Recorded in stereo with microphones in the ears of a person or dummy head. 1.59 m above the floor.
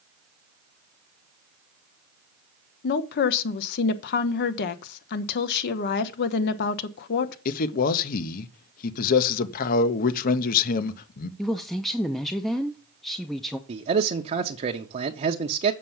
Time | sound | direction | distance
2.8 | a woman speaking | 60° left (ahead or behind) | 0.9 m
7.5 | a man speaking | 45° left (ahead or behind) | 0.9 m
11.4 | a woman speaking | centre (ahead or behind) | 0.6 m
13.7 | a man speaking | 40° right (ahead or behind) | 0.7 m